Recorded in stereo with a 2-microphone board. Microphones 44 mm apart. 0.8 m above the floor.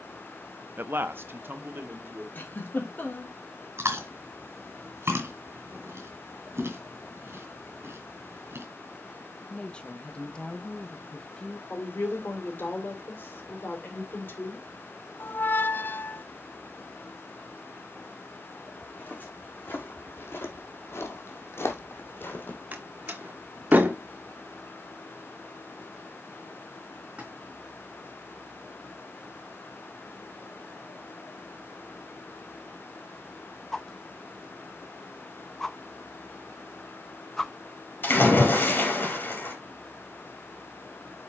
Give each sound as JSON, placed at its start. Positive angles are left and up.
{"t": 0.8, "sound": "a man speaking", "side_deg": -45, "distance_m": 0.5}
{"t": 2.4, "sound": "a giggle", "side_deg": 45, "distance_m": 2.5}
{"t": 3.8, "sound": "chewing", "side_deg": -65, "distance_m": 2.5}
{"t": 9.5, "sound": "a woman speaking", "side_deg": 20, "distance_m": 0.7}
{"t": 11.7, "sound": "a woman speaking", "side_deg": 50, "distance_m": 3.0}
{"t": 15.2, "sound": "a squeak", "side_deg": 45, "distance_m": 0.5}
{"t": 18.8, "sound": "footsteps", "side_deg": 35, "distance_m": 3.5}
{"t": 22.7, "sound": "a door slam", "side_deg": -40, "distance_m": 1.3}
{"t": 27.2, "sound": "a splash", "side_deg": -25, "distance_m": 3.5}
{"t": 33.7, "sound": "a whoosh", "side_deg": 10, "distance_m": 0.5}
{"t": 38.0, "sound": "a splash", "side_deg": 45, "distance_m": 3.5}